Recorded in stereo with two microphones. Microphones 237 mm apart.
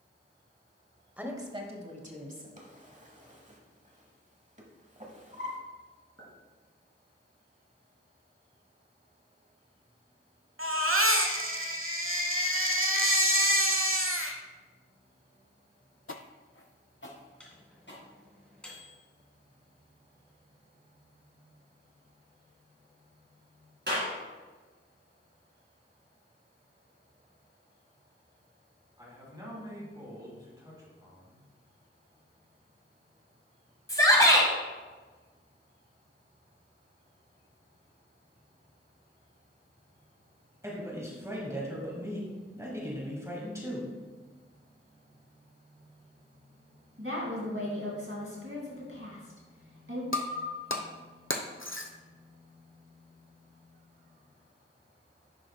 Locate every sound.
1.2 s a woman speaking: 5° right (ahead or behind), 0.9 m; by 2.5 s 35° right (ahead or behind), 1.8 m
2.6 s a drawer: 30° right (ahead or behind), 0.9 m
6.2 s a clink: 70° right (ahead or behind), 2.5 m
10.6 s a baby crying: 60° right (ahead or behind), 0.8 m
16.1 s footsteps: 65° left (ahead or behind), 0.5 m; by 18.0 s 50° left (ahead or behind), 3 m
17.4 s a microwave: 5° left (ahead or behind), 2 m
23.9 s a clap: 50° right (ahead or behind), 2.5 m
29.0 s a man speaking: 20° right (ahead or behind), 2.5 m
33.9 s a shout: 15° left (ahead or behind), 2 m
40.6 s a man speaking: 10° right (ahead or behind), 1.4 m
47.0 s a woman speaking: 65° right (ahead or behind), 2.5 m
50.1 s breaking glass: 60° left (ahead or behind), 0.8 m